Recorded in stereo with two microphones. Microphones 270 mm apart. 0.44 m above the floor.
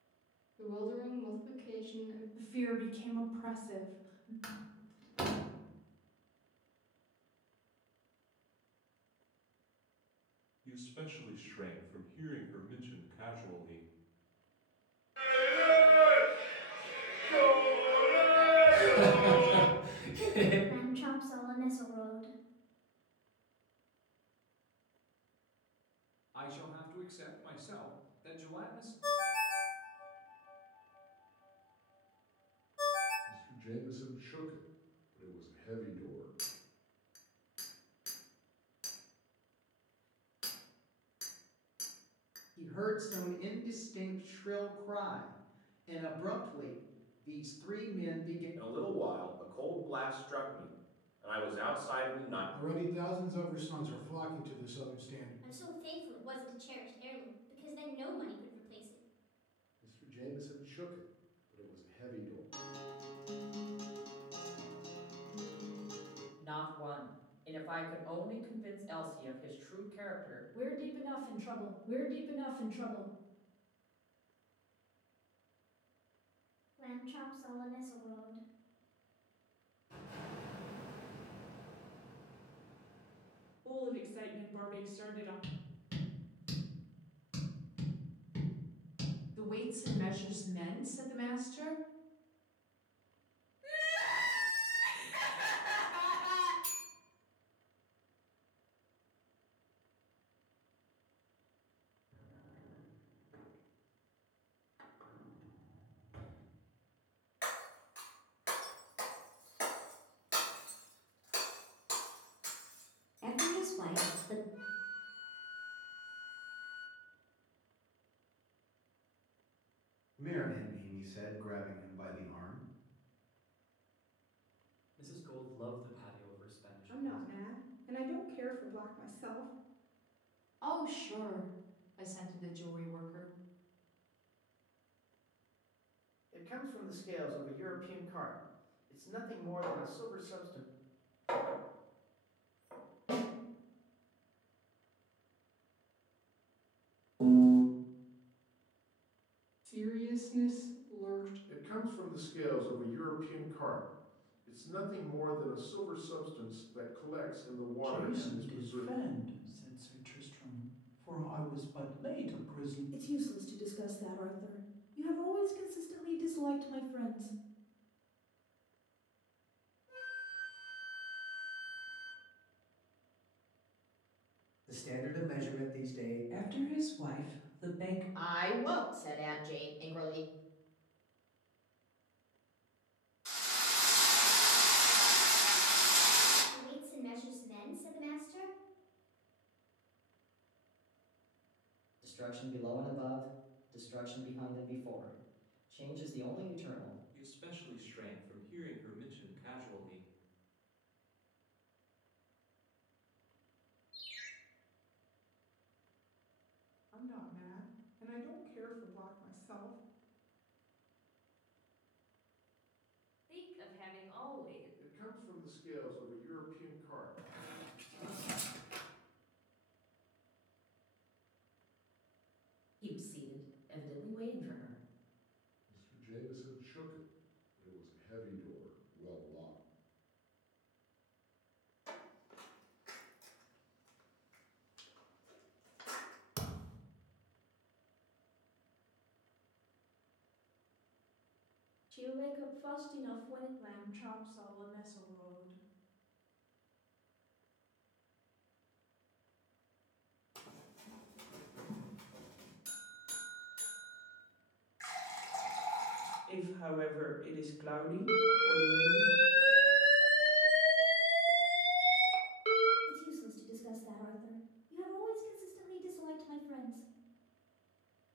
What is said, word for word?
Bewildering multiplication. The fear became oppressive. He especially shrank from hearing her mentioned casually. And chops all in Nessel Road. I shall have to accept myself that gelatinous. Mister Jameson shook it, but it was a heavy door. He heard some indistinct shrill cry, and abruptly, these three men began. In a little while, a cold blast struck me, and I was outside in the night. Already thousands of her sons are flocking to the Southern Standard. I'm so thankful it wasn't a cherished heirloom, because then no money could replace it. Mister Jameson shook it, but it was a heavy door. Not one. And if I could only convince Elsie of his true character. We're deep enough in trouble. We're deep enough in trouble. Lamb chops all in Nessel Road. Full of excitement, Barbet started on. The weights and measures men, said the master. The Marion, Amy said, grabbing him by the arm. Missus Gold loved the patio over Spanish. I'm not mad, and I don't care for black myself. Oh, sure, assented the jewelry worker. It comes from the scales of a European carp. It's nothing more than a silver substance. Seriousness lurked. It comes from the scales of a European carp. It's nothing more than a silver substance that collects in the water Jason and is preserved. Defend, said Sir Tristram, for I was but late a prisoner. It's useless to discuss that, Arthur. You have always consistently disliked my friends. The standard of measurement these days. After his wife, the bank. I won't, said Aunt Jane angrily. The weights and measures then, said the master. Destruction below and above, destruction behind and before. Change is the only eternal. He especially shrank from hearing her mentioned casually. I'm not mad, and I don't care for black myself. Think of having always. It comes from the scales of a European carp. He was seated, evidently waiting for her. Mister Jameson shook it, but it was a heavy door, well locked. She'll wake up fast enough when it lamb chops all on Nessel Road. If, however, it is cloudy or the wind is... It's useless to discuss that, Arthur. You have always consistently disliked my friends.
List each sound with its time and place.
0.6 s a woman speaking: 30° right (ahead or behind), 1.3 m
2.4 s a woman speaking: 20° left (ahead or behind), 1.1 m
4.4 s a door slam: 5° right (ahead or behind), 0.6 m
10.6 s a man speaking: 30° left (ahead or behind), 1.8 m
15.2 s singing: 40° left (ahead or behind), 0.9 m
18.7 s laughter: 35° left (ahead or behind), 1.9 m
20.7 s a woman speaking: 25° left (ahead or behind), 2.0 m
26.3 s a man speaking: 35° left (ahead or behind), 1.0 m
29.0 s a ringtone: 15° left (ahead or behind), 1.0 m
33.3 s a man speaking: 20° left (ahead or behind), 1.2 m
36.4 s a clink: 55° left (ahead or behind), 0.5 m
42.6 s a woman speaking: 60° left (ahead or behind), 2.0 m
48.6 s a man speaking: 15° left (ahead or behind), 1.3 m
52.5 s a man speaking: 10° right (ahead or behind), 1.2 m
55.4 s a woman speaking: 20° right (ahead or behind), 1.3 m
59.8 s a man speaking: 30° right (ahead or behind), 0.8 m
62.5 s a guitar: 20° left (ahead or behind), 0.5 m
66.4 s a woman speaking: 5° right (ahead or behind), 1.7 m
70.5 s a woman speaking: 10° right (ahead or behind), 0.9 m
71.9 s a woman speaking: 35° left (ahead or behind), 1.1 m
76.8 s a woman speaking: 20° left (ahead or behind), 0.7 m
79.9 s an explosion: 35° left (ahead or behind), 1.7 m
83.7 s a woman speaking: 35° right (ahead or behind), 1.0 m
85.4 s tapping: 10° left (ahead or behind), 1.7 m
89.4 s a woman speaking: 45° left (ahead or behind), 1.5 m
93.6 s crying: 40° right (ahead or behind), 0.9 m
96.6 s a bell: 25° right (ahead or behind), 1.7 m
102.1 s a drawer: 55° right (ahead or behind), 0.6 m
107.4 s breaking glass: 45° left (ahead or behind), 1.6 m
113.2 s a woman speaking: centre (ahead or behind), 0.8 m
114.5 s a flute: 5° left (ahead or behind), 0.7 m
120.2 s a man speaking: 30° left (ahead or behind), 1.3 m
125.0 s a man speaking: 15° left (ahead or behind), 1.1 m
126.9 s a woman speaking: 30° right (ahead or behind), 0.8 m
130.6 s a woman speaking: 15° left (ahead or behind), 1.4 m
136.3 s a man speaking: 25° left (ahead or behind), 1.3 m
139.6 s a clink: centre (ahead or behind), 1.3 m
143.1 s a snare drum: 65° left (ahead or behind), 1.5 m
147.2 s a piano: 20° right (ahead or behind), 0.5 m
149.7 s a woman speaking: centre (ahead or behind), 1.3 m
151.5 s a man speaking: 40° left (ahead or behind), 1.1 m
157.8 s a woman speaking: 10° left (ahead or behind), 1.3 m
162.9 s a woman speaking: 30° left (ahead or behind), 1.1 m
169.9 s a flute: 10° left (ahead or behind), 1.7 m
174.7 s a man speaking: 55° left (ahead or behind), 1.6 m
176.3 s a woman speaking: 10° right (ahead or behind), 1.4 m
178.2 s a woman speaking: 10° left (ahead or behind), 0.7 m
183.2 s a drill: 10° left (ahead or behind), 1.7 m
186.5 s a woman speaking: 45° left (ahead or behind), 2.0 m
192.0 s a man speaking: 35° right (ahead or behind), 1.4 m
197.1 s a man speaking: 40° right (ahead or behind), 1.0 m
203.9 s a ringtone: 50° left (ahead or behind), 1.2 m
206.9 s a woman speaking: 5° left (ahead or behind), 1.1 m
213.3 s a woman speaking: 5° right (ahead or behind), 1.2 m
214.8 s a man speaking: 35° left (ahead or behind), 0.9 m
217.2 s a squeak: 40° right (ahead or behind), 0.6 m
222.8 s a woman speaking: 10° left (ahead or behind), 1.9 m
225.7 s a man speaking: 45° left (ahead or behind), 1.8 m
231.9 s footsteps: 10° left (ahead or behind), 1.1 m; by 236.2 s 60° left (ahead or behind), 1.8 m
236.4 s a thud: 65° right (ahead or behind), 0.5 m
241.9 s a woman speaking: 20° right (ahead or behind), 1.0 m
243.6 s a woman speaking: 20° right (ahead or behind), 1.3 m
250.3 s running footsteps: 20° left (ahead or behind), 0.9 m; by 252.6 s 35° left (ahead or behind), 2 m
252.7 s a buzzer: 55° right (ahead or behind), 1.0 m
254.8 s a running tap: 10° left (ahead or behind), 0.5 m
256.3 s a woman speaking: centre (ahead or behind), 1.6 m
258.1 s an alarm: 25° left (ahead or behind), 0.5 m
262.9 s a woman speaking: 35° left (ahead or behind), 1.7 m